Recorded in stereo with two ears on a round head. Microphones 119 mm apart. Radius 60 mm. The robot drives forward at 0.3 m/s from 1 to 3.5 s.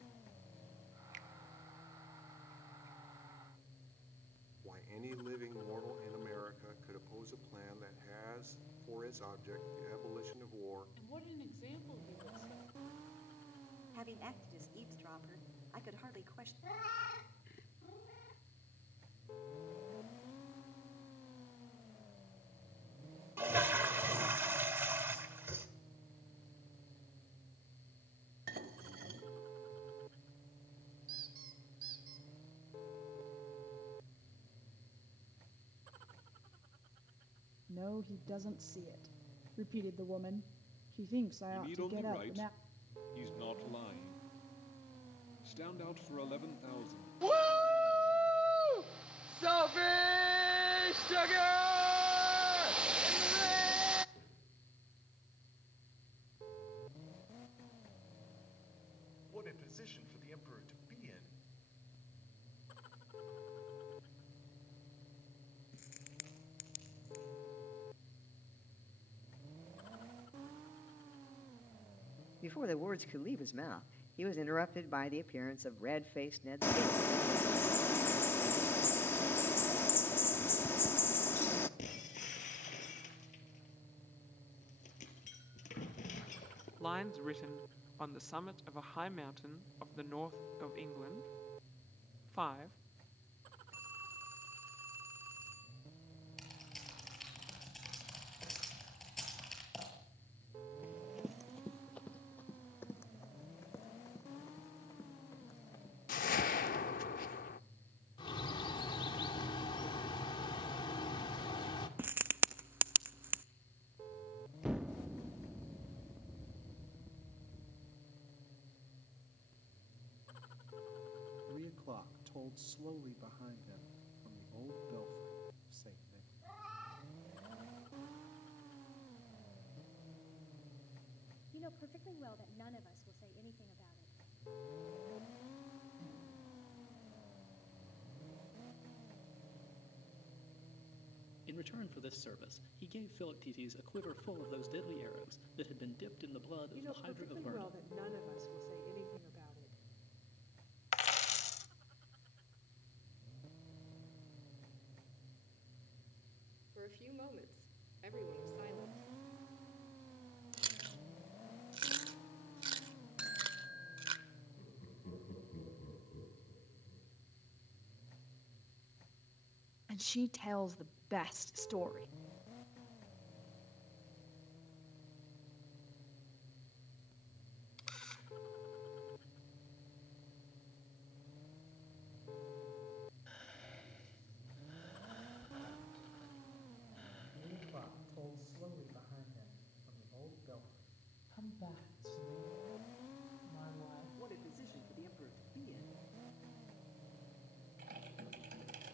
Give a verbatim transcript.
Why any living mortal in America could oppose a plan that has for its object the abolition of war. And what an example he would set. Having acted as eavesdropper, I could hardly question. No, he doesn't see it, repeated the woman. He thinks I ought to get up right. now. He's not lying. Stand out for eleven thousand. Woo! Selfie sugar! What a position for the Emperor to be in. Before the words could leave his mouth, he was interrupted by the appearance of red-faced Ned Lines written on the summit of a high mountain of the north of England. Five. Three o'clock tolled slowly behind them from the old belfry of Saint Nicholas. You know perfectly well that none of us will say anything about it. In return for this service, he gave Philoctetes a quiver full of those deadly arrows that had been dipped in the blood you of the Hydra of Murder. You know perfectly well that none of us will say anything about it. For a few moments, everyone was silent. And she tells the best story. Three o'clock tolled slowly behind them from the old belfry. Come back to me, my wife. What a position for the Emperor to be in.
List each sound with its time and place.
1.1 s a finger snap: 65° right (ahead or behind), 1.3 m
4.6 s a man speaking: 20° right (ahead or behind), 1.8 m
11.0 s a woman speaking: 40° left (ahead or behind), 2.5 m
13.9 s a woman speaking: 20° right (ahead or behind), 2.0 m
16.6 s a cat meowing: 70° left (ahead or behind), 0.7 m
23.4 s a toilet flushing: 20° right (ahead or behind), 2 m
28.5 s dishes clattering: 80° right, 2.5 m
31.1 s a squeak: 75° right (ahead or behind), 3.5 m
37.7 s a woman speaking: 30° right (ahead or behind), 0.7 m
41.5 s a man speaking: 50° left (ahead or behind), 1.1 m
47.2 s a shout: 10° right (ahead or behind), 0.5 m
54.1 s a drawer: 50° left (ahead or behind), 7.5 m
59.3 s a man speaking: 5° left (ahead or behind), 3 m
65.7 s a crack: 75° left (ahead or behind), 3 m
72.4 s a man speaking: 15° left (ahead or behind), 0.7 m
76.6 s a bird: 15° left (ahead or behind), 0.7 m
81.8 s breaking glass: 65° left (ahead or behind), 5 m
86.8 s a woman speaking: centre (ahead or behind), 0.6 m
93.7 s a phone ringing: 20° right (ahead or behind), 4.5 m
96.4 s typing on a keyboard: centre (ahead or behind), 8.5 m
100.8 s running footsteps: 15° right (ahead or behind), 0.7 m; by 106.0 s 25° left (ahead or behind), 3.5 m
106.1 s a whoosh: 75° left (ahead or behind), 0.6 m
108.2 s a bird: 40° left (ahead or behind), 2 m
112.0 s a crack: 15° right (ahead or behind), 0.5 m
114.6 s an explosion: 5° right (ahead or behind), 0.6 m
121.5 s a man speaking: 40° right (ahead or behind), 1.0 m
126.4 s a cat meowing: 5° right (ahead or behind), 1.4 m
131.5 s a woman speaking: 20° left (ahead or behind), 1.5 m
136.0 s a microwave: 5° right (ahead or behind), 5 m
141.5 s a man speaking: 50° left (ahead or behind), 1.1 m
146.7 s a woman speaking: 25° right (ahead or behind), 2 m
150.9 s a dropped coin: 50° left (ahead or behind), 0.7 m
156.8 s a woman speaking: 65° right (ahead or behind), 2 m
160.5 s chewing: 40° right (ahead or behind), 0.9 m
163.2 s a buzzer: 10° right (ahead or behind), 5 m
164.6 s laughter: 55° left (ahead or behind), 6.5 m
169.9 s a woman speaking: centre (ahead or behind), 0.5 m
177.8 s a camera shutter: 5° left (ahead or behind), 3 m
183.3 s whispering: 5° left (ahead or behind), 5 m
187.4 s a man speaking: 25° right (ahead or behind), 3.5 m
191.3 s a woman speaking: 35° left (ahead or behind), 3 m
194.2 s a man speaking: 25° left (ahead or behind), 2 m
197.8 s typing on a keyboard: 65° right (ahead or behind), 5 m